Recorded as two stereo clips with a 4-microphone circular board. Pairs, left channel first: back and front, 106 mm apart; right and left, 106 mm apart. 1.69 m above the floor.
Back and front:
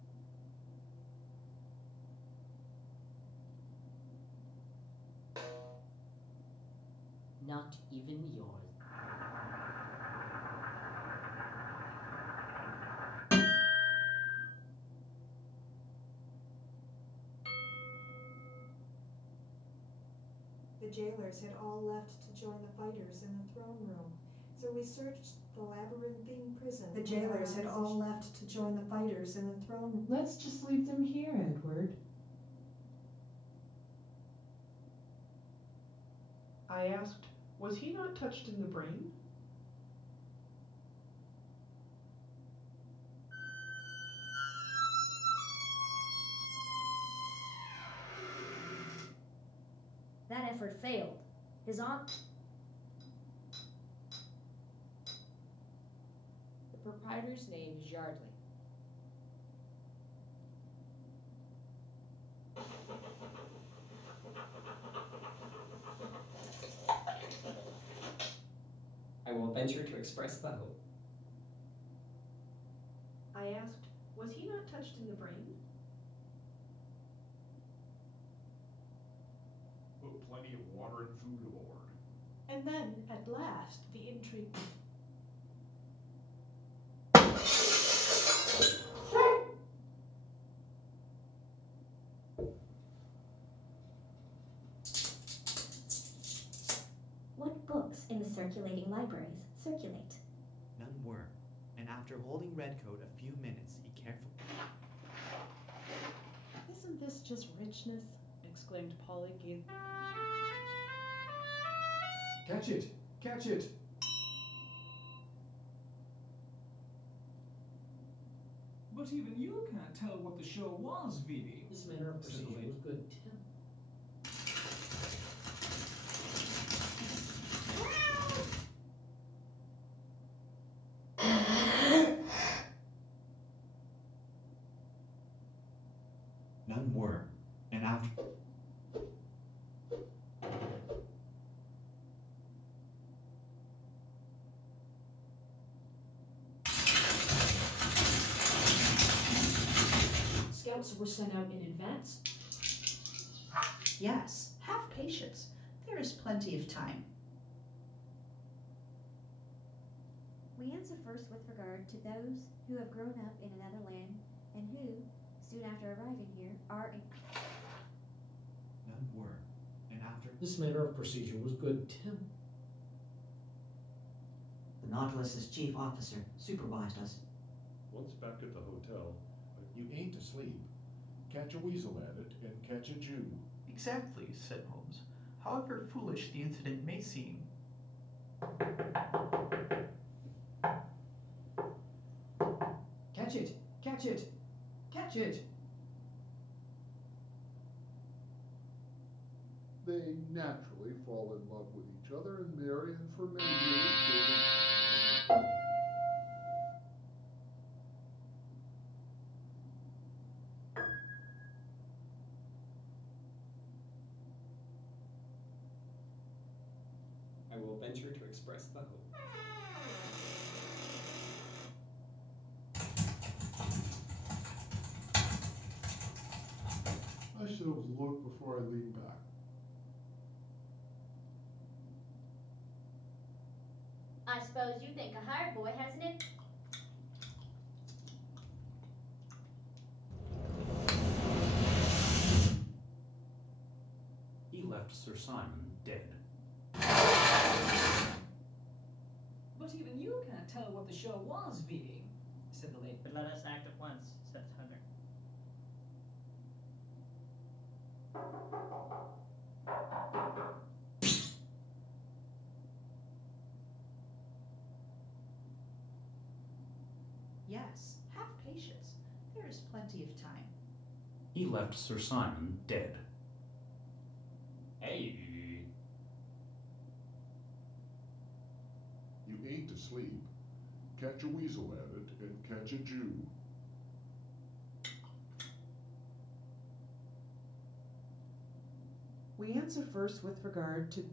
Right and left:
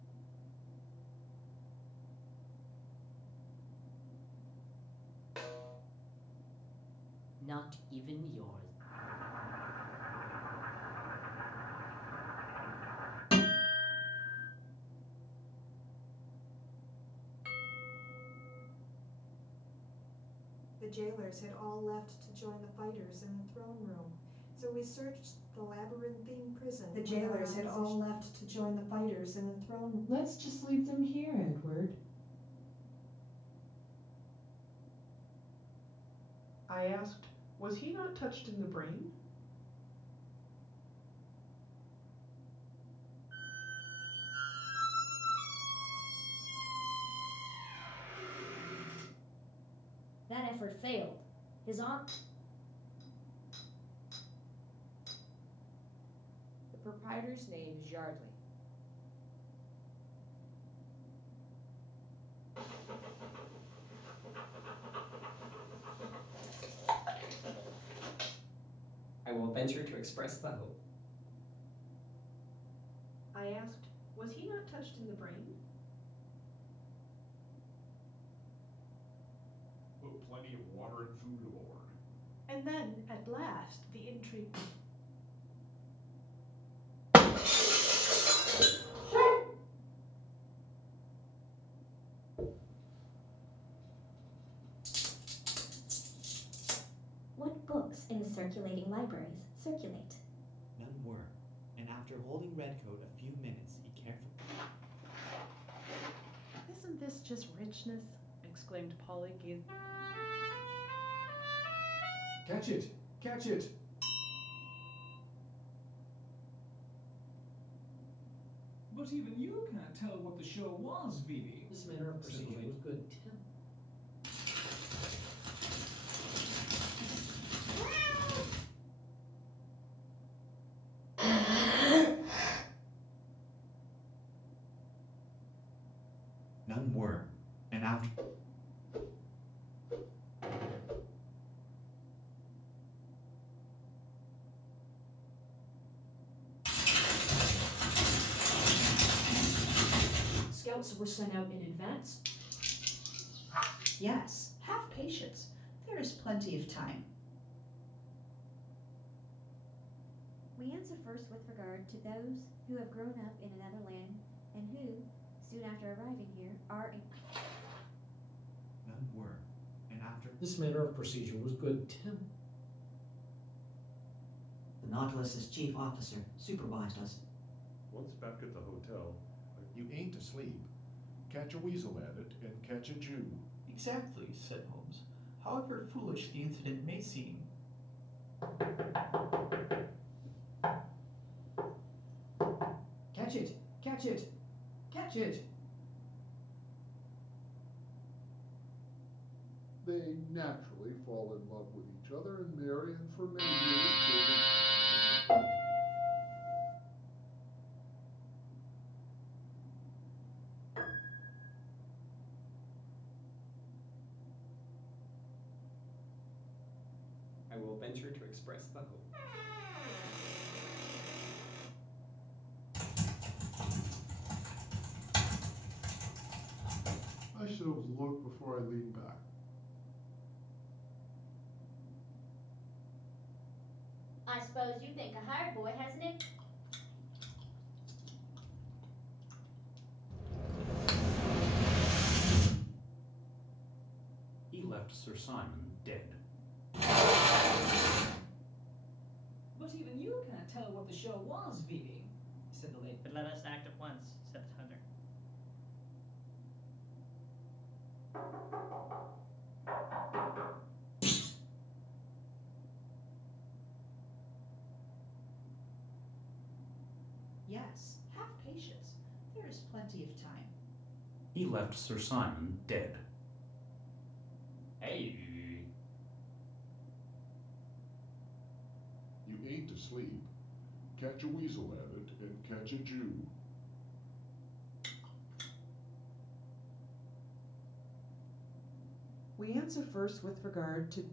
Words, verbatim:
Not even yours. The jailers had all left to join the fighters in the throne room, so we searched the labyrinthine prison. The jailers had all left to join the fighters in the throne room. Let's just leave them here, Edward. I asked, was he not touched in the brain? That effort failed. His aunt... The proprietor's name is Yardley. I will venture to express the hope. I asked, was he not touched in the brain? Put plenty of water and food aboard. And then, at last, the intrigue... What books in the circulating libraries circulate? None were, and after holding Redcoat a few minutes, he carefully... Isn't this just richness? Exclaimed Polly, gazing... Catch it! Catch it! But even you can't tell what the show was, Vivi. This manner of procedure was good too. None were, and after... Scouts were sent out in advance? Yes, have patience. There is plenty of time. We answer first with regard to those who have grown up in another land and who, soon after arriving here, are in... None were, and after... This manner of procedure was good too. The Nautilus's chief officer supervised us. Once back at the hotel... You ain't asleep. Catch a weasel at it, and catch a Jew. Exactly, said Holmes. However foolish the incident may seem. Catch it! Catch it! Catch it! They naturally fall in love with each other and marry, and for many years they... I will venture to express the hope. I should have looked before I leaned back. I suppose you think a hired boy has an... He left Sir Simon dead. But even you can't tell what the show was, Vivi, said the lady. But let us act at once, said the Thunder. Yes, have patience. There is plenty of time. He left Sir Simon dead. Hey, Vivi. You ain't asleep. Catch a weasel at it, and catch a Jew. We answer first with regard to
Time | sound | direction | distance
5.4 | a snare drum | 5° left | 0.7 m
7.4 | a woman speaking | 175° right | 0.8 m
8.8 | boiling | 130° right | 1.5 m
13.3 | a guitar | 115° right | 1.6 m
17.4 | a bell | 170° left | 1.0 m
20.8 | a woman speaking | 170° right | 1.6 m
26.9 | a woman speaking | 105° right | 1.8 m
30.1 | a woman speaking | 130° right | 1.0 m
36.7 | a woman speaking | 140° right | 1.0 m
43.3 | a squeak | 145° left | 0.7 m
50.3 | a woman speaking | 115° right | 0.8 m
52.1 | a clink | 35° right | 1.3 m
56.7 | a woman speaking | 150° left | 0.7 m
62.6 | breathing | 170° right | 1.0 m
69.2 | a man speaking | 145° right | 1.5 m
73.3 | a woman speaking | 130° right | 1.3 m
80.0 | a man speaking | 110° right | 1.6 m
82.5 | a woman speaking | 165° right | 0.9 m
84.5 | a snare drum | 170° right | 1.4 m
87.1 | breaking glass | 25° left | 0.9 m
92.4 | a dropped coin | straight behind | 1.3 m
97.4 | a woman speaking | 40° right | 1.0 m
100.8 | a man speaking | 90° left | 0.6 m
104.4 | footsteps | 125° right | 2 m
106.7 | a woman speaking | 170° left | 0.6 m
109.7 | a trumpet | 90° right | 1.6 m
112.5 | a man speaking | 135° right | 1.2 m
114.0 | a bell | 85° right | 1.2 m
118.9 | a man speaking | 100° right | 1.9 m
121.7 | a man speaking | 160° right | 1.3 m
124.2 | crumpling | 130° left | 0.7 m
127.7 | a cat meowing | 115° right | 1.7 m
131.2 | breathing | 155° left | 1.2 m
136.7 | a man speaking | straight behind | 1.0 m
138.2 | a whoosh | 15° right | 1.0 m
140.4 | a gunshot | 175° left | 0.7 m
146.7 | crumpling | 105° right | 1.9 m
150.5 | a woman speaking | 150° right | 1.4 m
152.2 | a rattle | 40° right | 0.5 m
154.0 | a woman speaking | 85° right | 1.5 m
160.6 | a woman speaking | 140° left | 0.7 m
167.1 | a splash | 95° left | 0.8 m
168.8 | a man speaking | 25° right | 1.4 m
170.4 | a man speaking | 35° right | 1.2 m
174.8 | a man speaking | 125° right | 1.2 m
177.9 | a man speaking | 155° right | 0.7 m
179.7 | a man speaking | straight ahead | 0.8 m
183.7 | a man speaking | 95° left | 0.9 m
188.4 | knocking | 65° right | 0.6 m
193.1 | a man speaking | 130° right | 1.0 m
199.8 | a man speaking | 45° right | 0.6 m
203.4 | a buzzer | 160° left | 1.1 m
205.3 | a piano | 45° right | 1.1 m
210.8 | a piano | 110° right | 0.9 m
217.5 | a man speaking | 165° right | 0.8 m
219.1 | a squeak | 155° left | 0.9 m
222.7 | typing on a keyboard | 115° right | 1.8 m
227.3 | a man speaking | 10° right | 1.0 m
234.3 | a woman speaking | 100° right | 1.6 m
236.2 | chewing | 125° right | 0.6 m
240.1 | an explosion | straight behind | 1.0 m
244.5 | a man speaking | 50° right | 0.9 m
246.7 | a sliding door | 90° left | 0.8 m
249.6 | a man speaking | 90° right | 1.6 m
253.0 | a man speaking | straight behind | 0.7 m
258.1 | knocking | 165° right | 1.0 m
261.0 | a clunk | 95° right | 0.6 m
267.5 | a woman speaking | 85° right | 0.7 m
271.4 | a man speaking | 145° left | 0.8 m
274.8 | a man speaking | 170° right | 1.2 m
279.3 | a man speaking | 55° right | 0.7 m
284.8 | chewing | 150° right | 1.1 m
289.4 | a woman speaking | 45° right | 0.5 m